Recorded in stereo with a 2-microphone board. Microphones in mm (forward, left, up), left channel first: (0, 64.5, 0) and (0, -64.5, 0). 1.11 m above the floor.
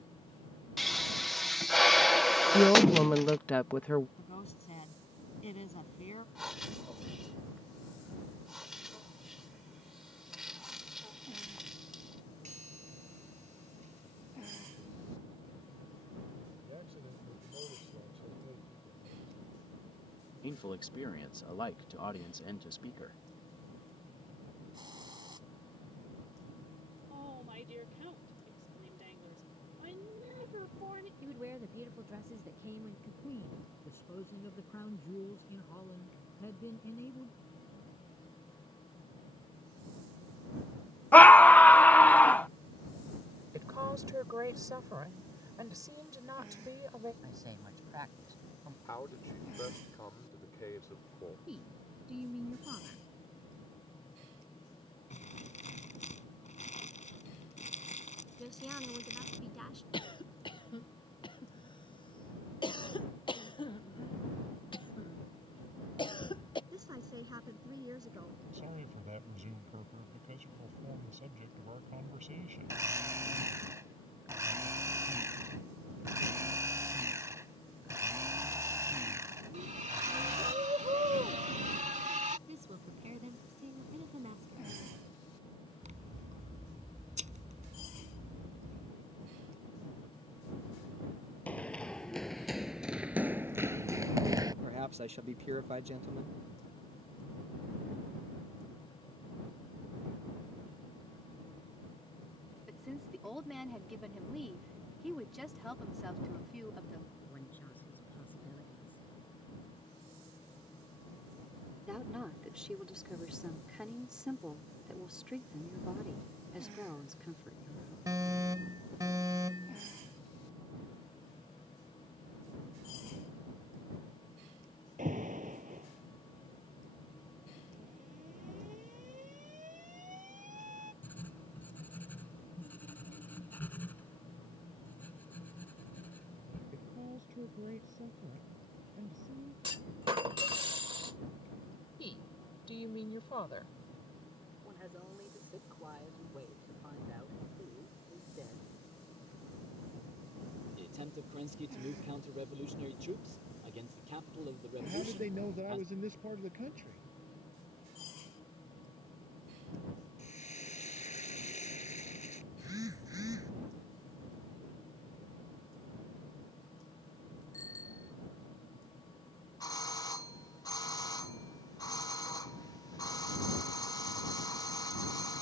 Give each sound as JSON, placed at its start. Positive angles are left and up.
{"t": 0.8, "sound": "a pop", "side_deg": 0}
{"t": 2.5, "sound": "a woman speaking", "side_deg": 10}
{"t": 4.2, "sound": "a woman speaking", "side_deg": 55}
{"t": 6.3, "sound": "breathing", "side_deg": -5}
{"t": 12.4, "sound": "a chime", "side_deg": -65}
{"t": 16.6, "sound": "a man speaking", "side_deg": -50}
{"t": 20.4, "sound": "a man speaking", "side_deg": 35}
{"t": 24.7, "sound": "a hiss", "side_deg": -35}
{"t": 27.1, "sound": "a woman speaking", "side_deg": -75}
{"t": 31.2, "sound": "a woman speaking", "side_deg": -20}
{"t": 33.1, "sound": "a man speaking", "side_deg": 20}
{"t": 41.1, "sound": "a scream", "side_deg": 15}
{"t": 43.5, "sound": "a woman speaking", "side_deg": -25}
{"t": 47.2, "sound": "a man speaking", "side_deg": -30}
{"t": 48.9, "sound": "a man speaking", "side_deg": 25}
{"t": 51.5, "sound": "a woman speaking", "side_deg": -5}
{"t": 55.1, "sound": "crumpling", "side_deg": 65}
{"t": 58.4, "sound": "a woman speaking", "side_deg": 0}
{"t": 59.9, "sound": "a cough", "side_deg": 40}
{"t": 66.7, "sound": "a woman speaking", "side_deg": -30}
{"t": 68.5, "sound": "a man speaking", "side_deg": -70}
{"t": 72.7, "sound": "a blender", "side_deg": -25}
{"t": 79.5, "sound": "a splash", "side_deg": -70}
{"t": 82.5, "sound": "a woman speaking", "side_deg": -55}
{"t": 85.8, "sound": "scissors", "side_deg": -70}
{"t": 91.5, "sound": "running footsteps", "side_deg": 10}
{"t": 94.6, "sound": "a man speaking", "side_deg": -55}
{"t": 102.7, "sound": "a woman speaking", "side_deg": 0}
{"t": 107.2, "sound": "a woman speaking", "side_deg": 15}
{"t": 111.9, "sound": "a woman speaking", "side_deg": -5}
{"t": 118.1, "sound": "an alarm", "side_deg": -25}
{"t": 125.0, "sound": "an alarm", "side_deg": -85}
{"t": 131.0, "sound": "writing", "side_deg": 15}
{"t": 136.7, "sound": "a woman speaking", "side_deg": -80}
{"t": 139.6, "sound": "a clunk", "side_deg": -40}
{"t": 142.0, "sound": "a woman speaking", "side_deg": 40}
{"t": 144.6, "sound": "a man speaking", "side_deg": -10}
{"t": 150.8, "sound": "a man speaking", "side_deg": -65}
{"t": 154.8, "sound": "a man speaking", "side_deg": -85}
{"t": 160.2, "sound": "frying", "side_deg": 65}
{"t": 162.5, "sound": "a phone buzzing", "side_deg": -25}
{"t": 167.5, "sound": "a bicycle bell", "side_deg": 25}
{"t": 169.6, "sound": "a doorbell", "side_deg": 30}